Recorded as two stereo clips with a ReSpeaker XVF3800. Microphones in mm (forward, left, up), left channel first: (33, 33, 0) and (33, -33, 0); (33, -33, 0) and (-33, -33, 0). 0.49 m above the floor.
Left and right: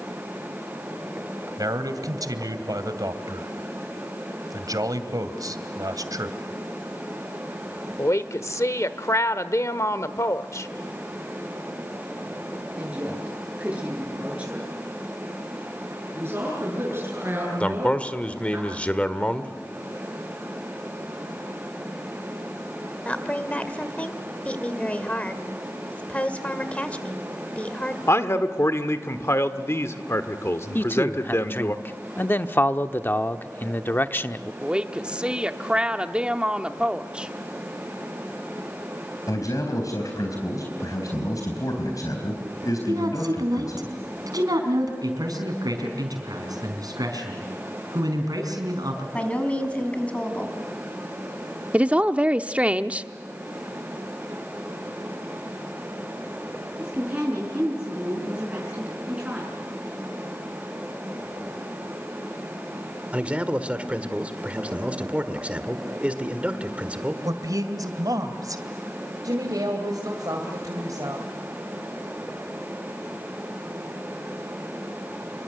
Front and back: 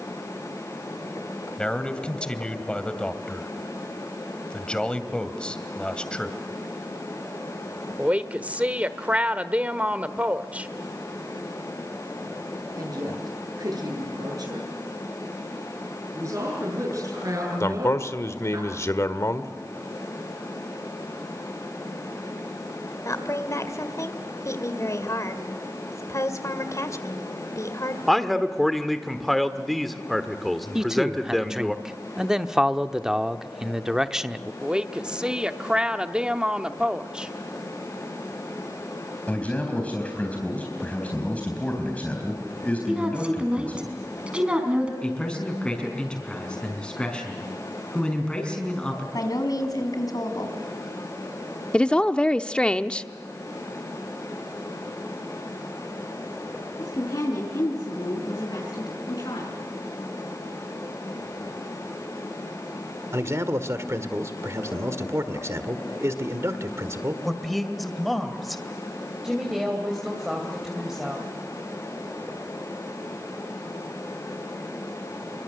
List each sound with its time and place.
1.6 s a man speaking: 75° right, 2.5 m
8.0 s a woman speaking: 115° left, 1.2 m
12.8 s a woman speaking: 160° right, 9 m
16.1 s a woman speaking: 145° right, 8.5 m
17.6 s a man speaking: 25° left, 1.4 m
23.1 s a woman speaking: 25° left, 2 m
28.1 s a man speaking: 85° left, 1.6 m
30.8 s a man speaking: 105° left, 0.8 m
34.6 s a woman speaking: 125° right, 0.9 m
39.3 s a man speaking: 70° left, 4 m
42.9 s a woman speaking: 105° right, 5 m
45.0 s a man speaking: 75° right, 5.5 m
49.1 s a woman speaking: 20° left, 4 m
51.7 s a woman speaking: 55° right, 0.8 m
56.8 s a woman speaking: 20° right, 4.5 m
63.1 s a man speaking: 155° right, 1.8 m
67.2 s a man speaking: 90° right, 2.5 m
69.2 s a woman speaking: 100° right, 3 m